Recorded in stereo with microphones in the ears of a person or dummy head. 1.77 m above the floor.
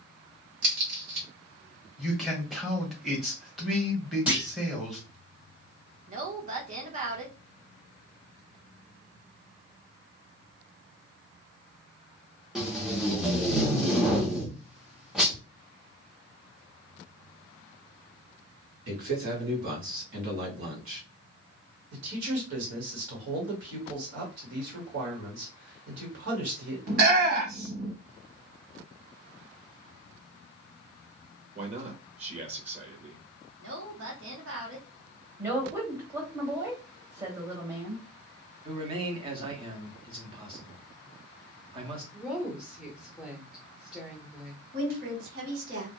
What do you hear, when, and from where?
0.6 s a crack: 70° right (ahead or behind), 1.1 m
2.0 s a man speaking: centre (ahead or behind), 1.0 m
4.3 s a clunk: 5° right (ahead or behind), 1.0 m
6.1 s a woman speaking: 45° right (ahead or behind), 0.8 m
12.6 s tape being pulled: 5° right (ahead or behind), 0.6 m
18.9 s a man speaking: 55° right (ahead or behind), 1.1 m
21.9 s a man speaking: 70° right (ahead or behind), 1.2 m
26.9 s a shout: 55° right (ahead or behind), 1.3 m
31.6 s a man speaking: 35° right (ahead or behind), 0.8 m
33.6 s a woman speaking: 65° right (ahead or behind), 1.0 m
35.4 s a woman speaking: 15° right (ahead or behind), 0.9 m
38.6 s a man speaking: 30° right (ahead or behind), 0.7 m
42.1 s a woman speaking: 5° right (ahead or behind), 0.7 m
44.7 s a woman speaking: 60° right (ahead or behind), 1.3 m